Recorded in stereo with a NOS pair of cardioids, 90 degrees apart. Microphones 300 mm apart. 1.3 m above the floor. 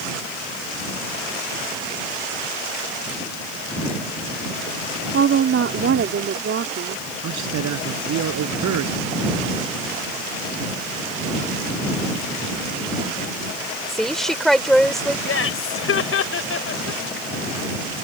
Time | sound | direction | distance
5.1 | a woman speaking | 45° right | ?
7.2 | a man speaking | 65° right | ?
13.9 | a woman speaking | straight ahead | ?
15.2 | laughter | 45° left | ?